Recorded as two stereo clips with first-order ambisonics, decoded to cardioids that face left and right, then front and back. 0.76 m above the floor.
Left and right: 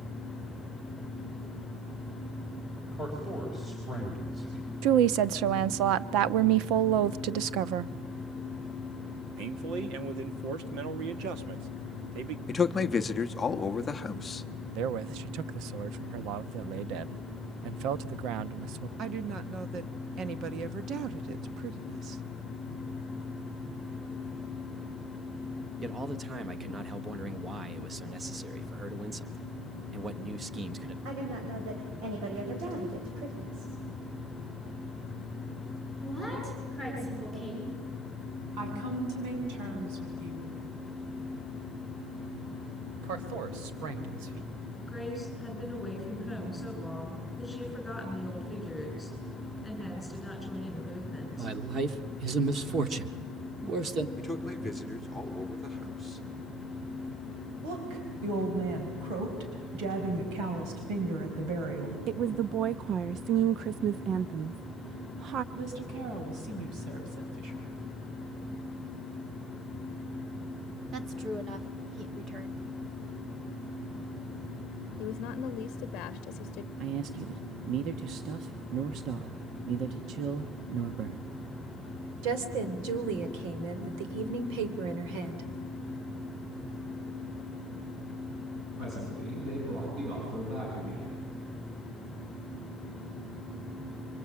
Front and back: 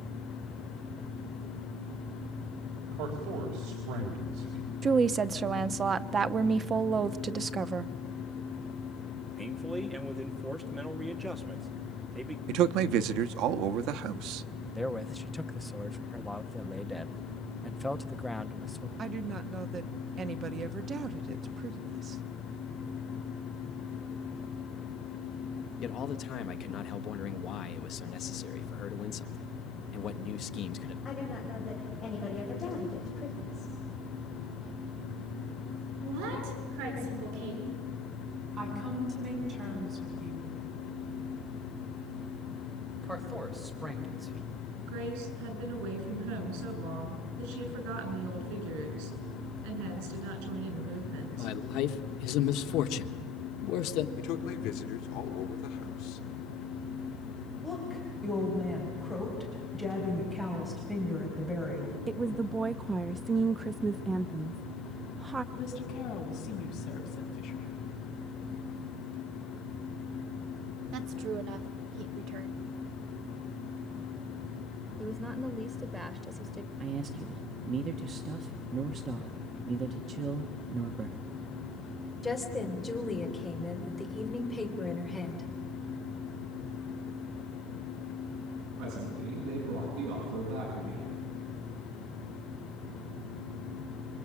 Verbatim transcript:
Truly, said Sir Lancelot, that were me full loath to discover. Painfully and with enforced mental readjustments, they be- I took my visitors all over the house. Therewith she took the sword from her love that lay dead, and fell to the ground in a swoon. I do not know that anybody ever doubted its prettiness. Yet all the time I could not help wondering why it was so necessary for her to win something, and what new schemes could have... I do not know that anybody ever doubted its prettiness. What? Cried simple Katie. I come to make terms with you. Carthoris sprang to his feet. Grace had been away from home so long that she had forgotten the old figures, and hence did not join in the movement. My life is a misfortune. Worse than... I took my visitors all over the house. Look, the old man croaked, jabbing a calloused finger at the burial. It was the boy choir singing Christmas anthems. Hot. Mister Carroll will see you, sir, said Fisher. That's true enough, he returned. He was not in the least abashed as he stood. I ask you, neither to stuff nor starve, neither to chill nor burn. Just then Julia came in with the evening paper in her hand. Presently they brought the offer back again.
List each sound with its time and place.
2.9 s a man speaking: 170° right, 4 m
4.8 s a woman speaking: 115° right, 0.8 m
9.4 s a man speaking: 100° right, 1.6 m
12.5 s a man speaking: 160° left, 0.9 m
14.7 s a man speaking: 85° right, 0.6 m
19.0 s a woman speaking: 125° right, 0.9 m
25.8 s a man speaking: 20° right, 1.0 m
31.1 s a woman speaking: 70° right, 4.5 m
36.0 s a woman speaking: 170° right, 9 m
38.6 s a woman speaking: 115° right, 8.5 m
43.0 s a man speaking: 95° right, 3 m
44.9 s a woman speaking: 175° left, 8 m
51.4 s a man speaking: 30° right, 1.4 m
54.2 s a man speaking: 5° right, 2.5 m
57.6 s a woman speaking: 90° right, 4.5 m
62.1 s a woman speaking: 115° right, 0.5 m
65.5 s a woman speaking: 45° right, 4.5 m
70.9 s a woman speaking: 150° right, 1.6 m
75.0 s a woman speaking: 100° left, 0.9 m
76.8 s a man speaking: 125° right, 1.1 m
82.2 s a woman speaking: 80° right, 3 m
88.8 s a man speaking: 150° right, 6.5 m